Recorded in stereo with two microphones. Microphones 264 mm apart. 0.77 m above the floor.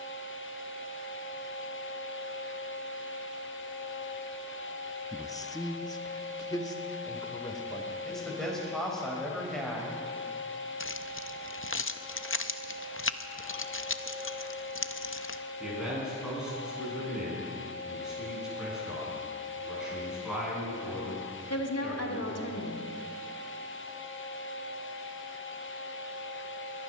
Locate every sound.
5.1 s a man speaking: 10° left (ahead or behind), 0.6 m; by 8.0 s 15° left (ahead or behind), 2.5 m
8.1 s a man speaking: centre (ahead or behind), 4 m
10.8 s keys jangling: 50° left (ahead or behind), 0.6 m
15.6 s a man speaking: 5° right (ahead or behind), 7.5 m
21.5 s a woman speaking: 70° left (ahead or behind), 1.8 m